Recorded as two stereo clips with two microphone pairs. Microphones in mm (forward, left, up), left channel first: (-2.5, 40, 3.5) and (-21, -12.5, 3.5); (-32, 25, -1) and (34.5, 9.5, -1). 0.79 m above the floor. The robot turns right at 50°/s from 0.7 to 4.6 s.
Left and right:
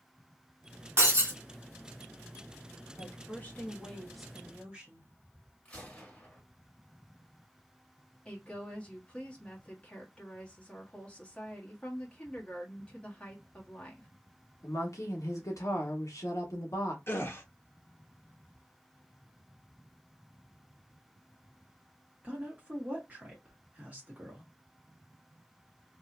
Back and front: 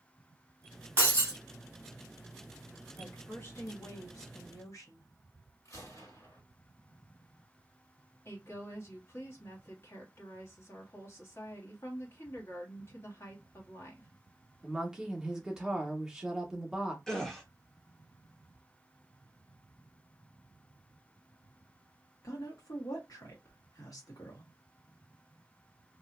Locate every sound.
1.0 s breaking glass: 65° right, 1.4 m; by 1.4 s 45° right, 1.4 m
3.0 s a woman speaking: 100° left, 1.2 m; by 5.1 s 175° right, 1.2 m
5.7 s a gunshot: 140° left, 1.7 m
8.2 s a woman speaking: 135° left, 1.2 m
14.6 s a woman speaking: 65° left, 1.1 m
17.1 s a gasp: 90° left, 0.7 m
22.2 s a woman speaking: 170° right, 1.4 m